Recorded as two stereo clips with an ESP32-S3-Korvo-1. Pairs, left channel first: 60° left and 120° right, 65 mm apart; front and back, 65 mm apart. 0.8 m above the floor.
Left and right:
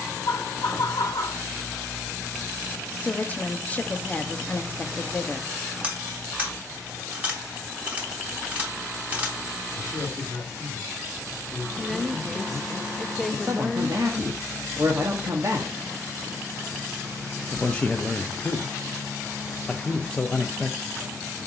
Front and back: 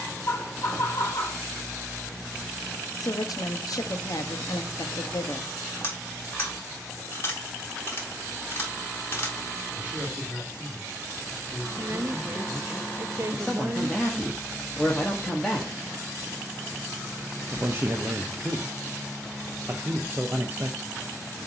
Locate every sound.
0.3 s laughter: 35° left, 1.1 m
3.0 s a woman speaking: 5° right, 1.0 m
5.8 s cutlery clinking: 55° right, 3 m
9.8 s a man speaking: 105° left, 2.5 m
11.8 s a woman speaking: 145° left, 0.7 m
13.3 s a man speaking: 85° right, 1.2 m
17.5 s a man speaking: 130° left, 0.7 m